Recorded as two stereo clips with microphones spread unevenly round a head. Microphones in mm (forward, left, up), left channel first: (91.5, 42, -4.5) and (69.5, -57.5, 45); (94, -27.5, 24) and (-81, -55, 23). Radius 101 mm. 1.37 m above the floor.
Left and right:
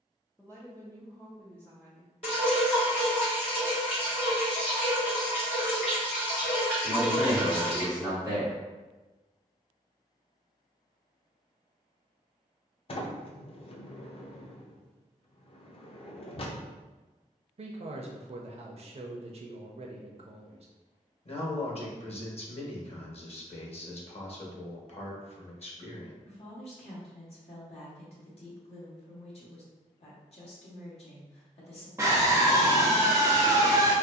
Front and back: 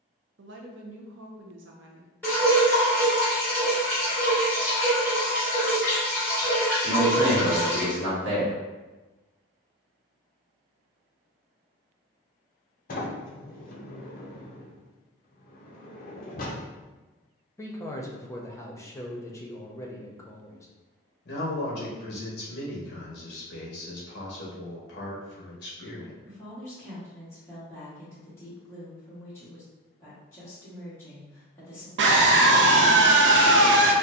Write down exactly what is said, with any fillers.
the light of a new hope in his eye. No friend is not there. Three cars before the house showed that she already had callers. Now logic presents many kinds of space as possible apart from experience. Her father's countenance fell back into the deep gloom from which it was but just emerging at the simple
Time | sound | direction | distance
0.4 | a woman speaking | 155° left | 0.5 m
2.2 | dripping | 90° left | 1.8 m
6.8 | a man speaking | 175° left | 1.3 m
12.9 | a sliding door | 35° left | 0.5 m
17.6 | a man speaking | 65° right | 0.5 m
21.2 | a man speaking | 50° left | 1.1 m
26.2 | a woman speaking | 90° left | 1.2 m
32.0 | a scream | 175° left | 0.6 m